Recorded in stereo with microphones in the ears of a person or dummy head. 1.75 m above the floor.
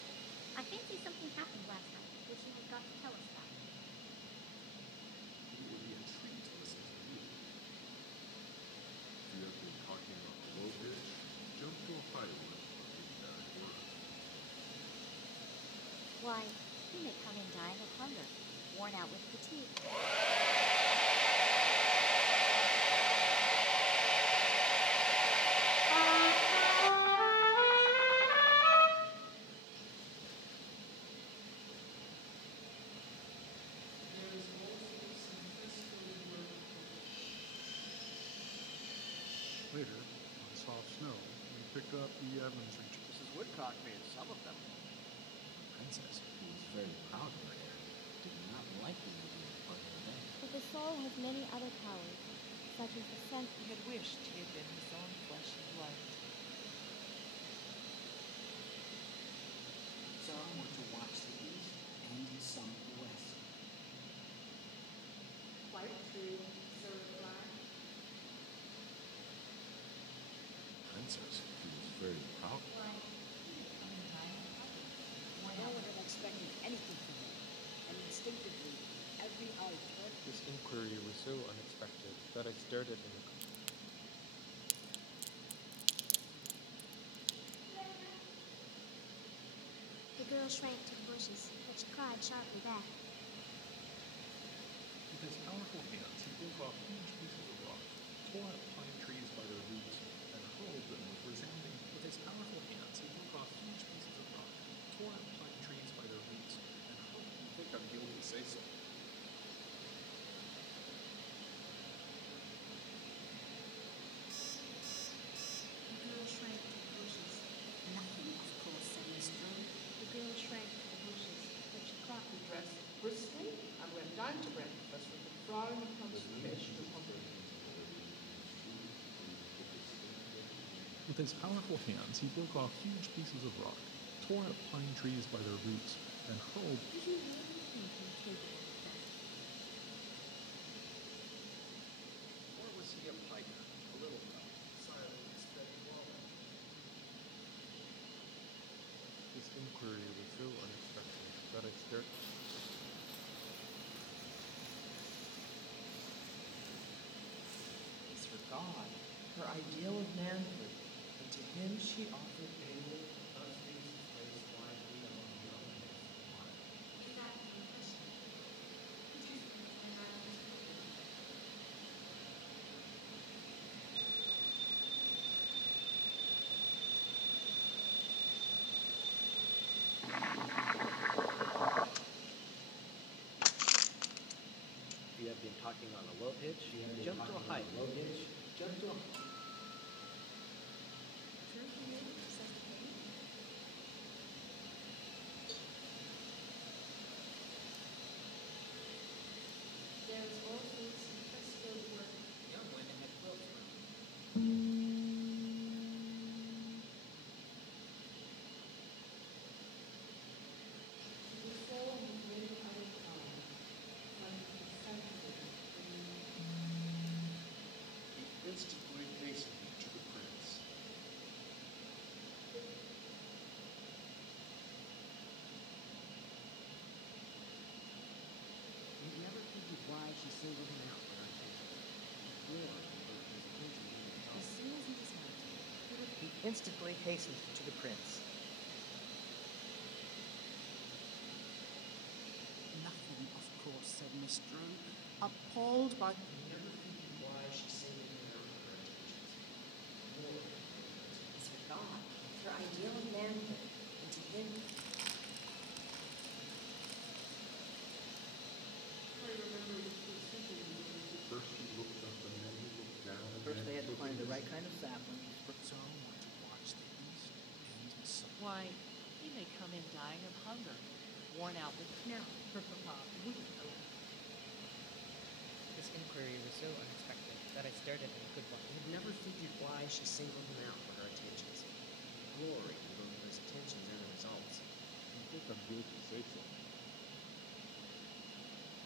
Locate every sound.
0.6 s a woman speaking: 5° left (ahead or behind), 0.7 m; by 3.5 s 80° right, 1.4 m
5.5 s a man speaking: 70° right (ahead or behind), 3.5 m
9.2 s a man speaking: 70° left (ahead or behind), 1.7 m
16.2 s a woman speaking: 20° left (ahead or behind), 1.0 m
19.8 s a hair dryer: 5° left (ahead or behind), 1.1 m
25.9 s a trumpet: 15° left (ahead or behind), 3 m
34.0 s a woman speaking: 65° right (ahead or behind), 5.5 m
37.0 s cutlery clinking: 40° left (ahead or behind), 7 m
39.7 s a man speaking: 80° right, 1.0 m
43.1 s a man speaking: 10° right (ahead or behind), 1.2 m
45.6 s a man speaking: 85° right, 2 m
50.4 s a woman speaking: 25° left (ahead or behind), 0.7 m
53.6 s a woman speaking: centre (ahead or behind), 1.2 m
60.2 s a man speaking: 20° left (ahead or behind), 4 m
65.6 s a woman speaking: 20° left (ahead or behind), 4.5 m
70.7 s a man speaking: 60° right (ahead or behind), 1.4 m
72.7 s a woman speaking: 65° right (ahead or behind), 8.5 m
75.5 s a man speaking: 45° left (ahead or behind), 1.3 m
80.3 s a man speaking: 25° left (ahead or behind), 0.7 m
83.4 s a crack: 35° right (ahead or behind), 0.7 m
87.7 s a child speaking: centre (ahead or behind), 6.5 m
90.2 s a woman speaking: 80° left, 1.1 m
95.1 s a man speaking: 15° right (ahead or behind), 2 m
101.9 s a man speaking: 75° right (ahead or behind), 2.5 m
107.3 s a man speaking: 75° right (ahead or behind), 3 m
114.3 s an alarm clock: 45° right (ahead or behind), 5 m
115.9 s a woman speaking: 60° right (ahead or behind), 3.5 m
117.9 s a woman speaking: 55° right (ahead or behind), 3 m
120.0 s a woman speaking: centre (ahead or behind), 3.5 m
122.3 s a woman speaking: 5° left (ahead or behind), 6 m
126.1 s a man speaking: 65° left (ahead or behind), 4 m
131.1 s a man speaking: 85° right, 0.6 m
136.9 s a woman speaking: 65° left (ahead or behind), 1.4 m
142.6 s a man speaking: 55° right (ahead or behind), 2.5 m
144.7 s a man speaking: 70° left (ahead or behind), 5.5 m
149.3 s a man speaking: 70° right (ahead or behind), 0.6 m
152.1 s footsteps: 10° left (ahead or behind), 3.5 m; by 158.0 s 40° right (ahead or behind), 7 m
158.1 s a woman speaking: 15° right (ahead or behind), 3 m
162.6 s a man speaking: 10° left (ahead or behind), 7 m
167.0 s a woman speaking: 75° left (ahead or behind), 10 m
173.9 s a fire alarm: 55° right (ahead or behind), 7 m
180.0 s boiling: 10° left (ahead or behind), 0.9 m
181.9 s crushing: 75° left (ahead or behind), 0.6 m
185.1 s a man speaking: 5° left (ahead or behind), 1.3 m
186.6 s a man speaking: 30° left (ahead or behind), 5.5 m
189.1 s a guitar: 30° right (ahead or behind), 4.5 m
191.5 s a woman speaking: 65° right (ahead or behind), 3.5 m
195.5 s a cowbell: 20° left (ahead or behind), 0.8 m
200.0 s a woman speaking: 20° right (ahead or behind), 7.5 m
202.4 s a man speaking: 70° right (ahead or behind), 7.5 m
204.3 s a guitar: 75° left (ahead or behind), 3 m
211.3 s a woman speaking: 45° right (ahead or behind), 4.5 m
216.2 s a phone buzzing: 70° left (ahead or behind), 1.3 m
218.2 s a man speaking: 25° right (ahead or behind), 3 m
222.5 s dishes clattering: 20° right (ahead or behind), 2 m
229.0 s a man speaking: 75° left (ahead or behind), 1.1 m
234.3 s a woman speaking: 80° right, 1.1 m
236.2 s a man speaking: 25° right (ahead or behind), 0.9 m
242.7 s a woman speaking: 75° right (ahead or behind), 0.8 m
246.2 s a man speaking: 55° left (ahead or behind), 6.5 m
251.3 s a woman speaking: 50° right (ahead or behind), 4.5 m
254.6 s crumpling: 50° right (ahead or behind), 3 m
259.2 s a woman speaking: 10° right (ahead or behind), 4.5 m
261.3 s a man speaking: 15° left (ahead or behind), 4.5 m
263.4 s a man speaking: 10° right (ahead or behind), 2.5 m
265.6 s a man speaking: 75° right (ahead or behind), 1.2 m
268.4 s a woman speaking: 5° right (ahead or behind), 1.2 m
272.0 s a woman speaking: 10° left (ahead or behind), 2.5 m
275.8 s a man speaking: 45° right (ahead or behind), 0.9 m
278.7 s a man speaking: 60° left (ahead or behind), 1.8 m
285.1 s a man speaking: 40° left (ahead or behind), 0.7 m